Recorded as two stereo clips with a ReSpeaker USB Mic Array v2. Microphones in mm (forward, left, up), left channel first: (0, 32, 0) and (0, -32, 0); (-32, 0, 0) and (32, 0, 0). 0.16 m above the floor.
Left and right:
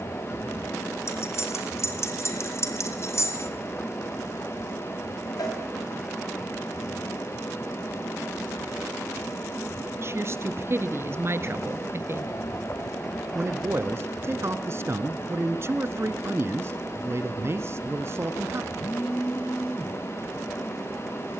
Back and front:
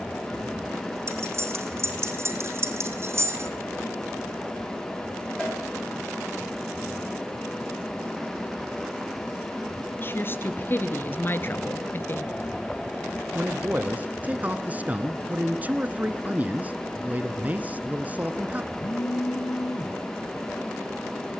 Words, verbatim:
Sheer stupidity is my trouble, I think. When it boils, take off the scum, put in two or three onions, a blade of mace, a little salt and pepper.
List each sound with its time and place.
1.1 s cutlery clinking: 45° left, 4 m
5.4 s a cowbell: 100° left, 7 m
10.0 s a woman speaking: 135° right, 2 m
13.3 s a man speaking: 55° right, 1.5 m
18.8 s a phone buzzing: 165° left, 3 m